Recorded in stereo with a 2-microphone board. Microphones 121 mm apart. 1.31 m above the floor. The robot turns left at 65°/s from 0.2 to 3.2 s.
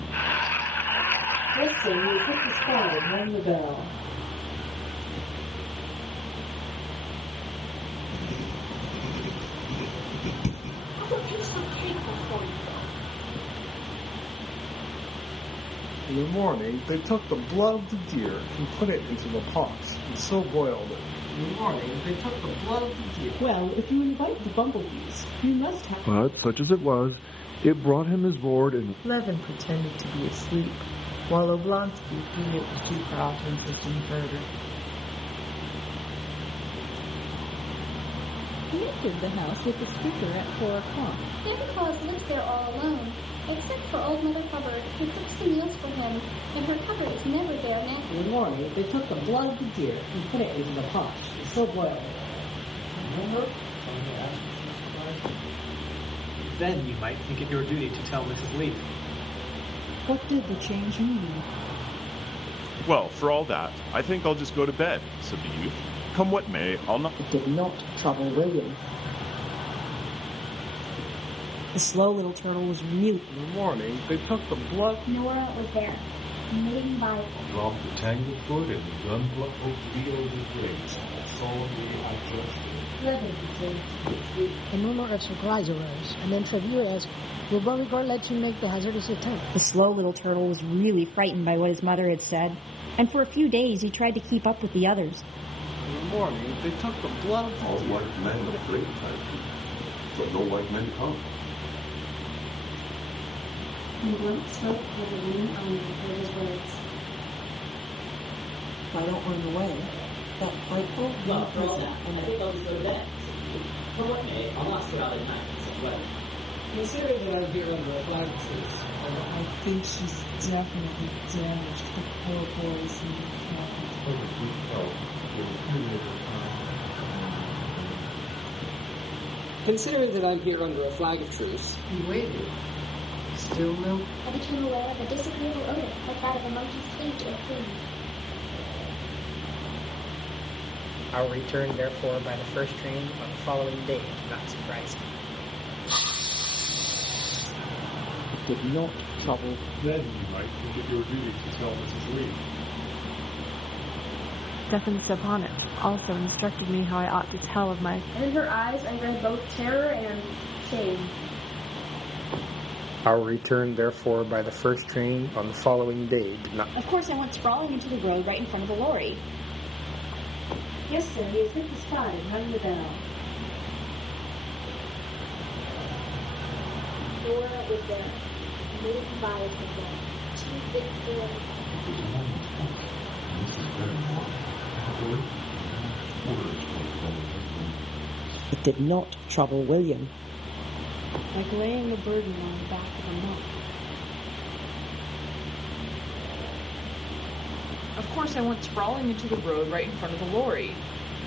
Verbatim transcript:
Let's see, you hit the star and ring the bell. I've got a piece of paper for you. In the morning, they took the blood of the deer and put it into the pot, and so boiled it. In the morning, they took the blood of the deer. Well, if you invite the bumblebees, you must have... But, such as it was, it brought him his board, and... Levin pretended to be asleep, while Oblonsky threw it the two Carltons as inverter. He entered the house with the speaker at four o'clock. Santa Claus lives there all alone, except for Old Mother Hubbard, who cooks the meals for him, and her cupboard is never bare now. In the morning, they took the blood of the deer and put it into the pot, and so boiled it. Remember? Then you might think it your duty to tell Missus Leaf. What did the change mean? Well, for all that, I think I'll just go to bed, said the youth. Come what may, I'll not... It did not trouble William. The slow little turtle was mute. In the morning, they took the blood... Nora was there, knitting Bible. Dropped the tanglefoot and the gunpla oatmeal of the grace. Solemnly I trusted. A murmur of surprise arose, and then Trevor asked, will Beauregard let you make the hazardous attempt? The slow little turtle was really frightened by what his mother had said, and for a few days he tried to keep up with the others. In the morning, they took the blood of... All white men are afraid of time, so no white men come. And Blunt spoke with a lean arm and heard his words. If I don't run away, that frightful young person... I think I'll just go to bed. Come what may, I'll not stay out at night in such weather. Considering that I'm here under acquaintances, I think she's definitely damaged the poor boys in the camp. Considering that I'm here under a flag of truce... He waited. Still no? I became aware of a disagreeable odor, like that of a monkey's cage or food. Our return, therefore, by the first train on the following day did not surprise me. It did not trouble. Then you might think it your duty to tell Missus Lee. Stefan Stepanich also instructed me how I ought to tell of my... And in her eyes I read both terror and shame. Our return, therefore, by the first train on the following day did not... Of course I went sprawling into the road right in front of the lorry. Yes, sir, he has hit the spot and rung the bell. Nora was there, knitting Bible for them, two thick hands. It did not trouble William. Like laying a burden on the back of a monk. Of course I went sprawling into the road right in front of the lorry.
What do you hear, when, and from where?
1.6 s a woman speaking: straight behind, 7.5 m; by 4.0 s 70° left, 7.5 m
8.1 s writing: 85° left, 7 m
11.0 s a woman speaking: 55° left (ahead or behind), 3 m
16.1 s a man speaking: 25° left (ahead or behind), 1.4 m
21.3 s a man speaking: 5° left (ahead or behind), 5.5 m
23.4 s a woman speaking: 75° left (ahead or behind), 1.4 m
26.1 s a man speaking: 10° left (ahead or behind), 0.5 m
29.0 s a woman speaking: 25° left (ahead or behind), 1.5 m
32.3 s a woman speaking: 10° left (ahead or behind), 1.1 m
38.7 s a woman speaking: 55° left (ahead or behind), 0.7 m
41.5 s a woman speaking: 45° right (ahead or behind), 3 m
48.1 s a man speaking: 80° left, 2 m
52.8 s a man speaking: 55° left (ahead or behind), 6.5 m
56.5 s a man speaking: 5° left (ahead or behind), 4.5 m
60.1 s a woman speaking: 80° right, 1.3 m
62.9 s a man speaking: centre (ahead or behind), 0.6 m
67.2 s a woman speaking: 40° right (ahead or behind), 1.6 m
71.8 s a woman speaking: 70° right (ahead or behind), 0.7 m
73.3 s a man speaking: 15° right (ahead or behind), 1.0 m
75.1 s a woman speaking: 90° left, 2.5 m
77.3 s a man speaking: 10° left (ahead or behind), 3 m
79.6 s a man speaking: 85° left, 5.5 m
83.0 s a woman speaking: 40° left (ahead or behind), 7.5 m
84.7 s a man speaking: 35° left (ahead or behind), 0.5 m
89.5 s a woman speaking: 85° right, 0.5 m
95.9 s a man speaking: 5° left (ahead or behind), 1.6 m
97.6 s a man speaking: 75° left (ahead or behind), 8 m
104.0 s a woman speaking: 35° left (ahead or behind), 9.5 m
108.9 s a woman speaking: 45° left (ahead or behind), 2 m
111.3 s a man speaking: 70° left (ahead or behind), 4.5 m
116.7 s a man speaking: 80° left, 7.5 m
119.3 s a woman speaking: 60° left (ahead or behind), 2 m
124.0 s a man speaking: 60° left (ahead or behind), 4.5 m
129.7 s a man speaking: 55° right (ahead or behind), 1.7 m
131.9 s a woman speaking: 5° left (ahead or behind), 5.5 m
134.2 s a woman speaking: 35° left (ahead or behind), 3.5 m
141.1 s a man speaking: centre (ahead or behind), 3 m
145.9 s a hiss: 45° left (ahead or behind), 6.5 m
148.3 s a woman speaking: 45° left (ahead or behind), 0.8 m
149.7 s a man speaking: 80° left, 8.5 m
154.7 s a woman speaking: 15° left (ahead or behind), 0.6 m
158.2 s a woman speaking: 20° left (ahead or behind), 2.5 m
163.1 s a man speaking: 30° right (ahead or behind), 0.7 m
166.8 s a woman speaking: 75° right (ahead or behind), 1.8 m
170.9 s a woman speaking: 80° left, 8.5 m
177.2 s a woman speaking: 35° right (ahead or behind), 4.5 m
181.7 s a man speaking: 10° left (ahead or behind), 4.5 m
188.5 s a woman speaking: 60° right (ahead or behind), 0.5 m
191.3 s a woman speaking: 75° right (ahead or behind), 2 m
198.0 s a woman speaking: 5° left (ahead or behind), 2.5 m